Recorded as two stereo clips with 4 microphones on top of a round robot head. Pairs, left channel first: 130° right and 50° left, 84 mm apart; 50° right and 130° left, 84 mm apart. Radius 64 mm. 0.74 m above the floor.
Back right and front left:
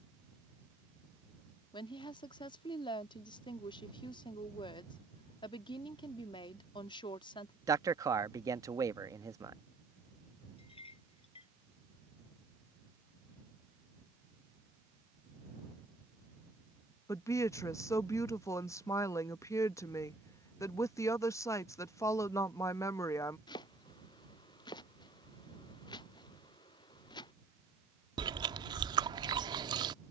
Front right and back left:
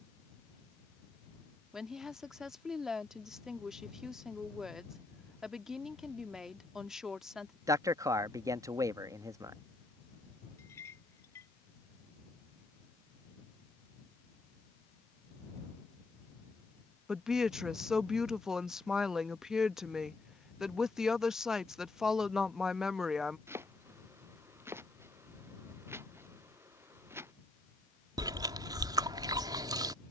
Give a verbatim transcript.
When he has successfully learned to distinguish a few single words, a beginning can be made on short sentences. Doctor Carr began to waver in his mind. But Beatrice, so beautiful and smiling, appeared to me, that with the other sights that followed not my memory, I...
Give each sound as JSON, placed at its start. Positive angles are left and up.
{"t": 1.7, "sound": "a woman speaking", "azimuth_deg": -145}
{"t": 7.7, "sound": "a man speaking", "azimuth_deg": 90}
{"t": 10.6, "sound": "a clink", "azimuth_deg": -110}
{"t": 17.1, "sound": "a woman speaking", "azimuth_deg": -150}
{"t": 23.5, "sound": "chopping", "azimuth_deg": -170}
{"t": 28.2, "sound": "chewing", "azimuth_deg": 85}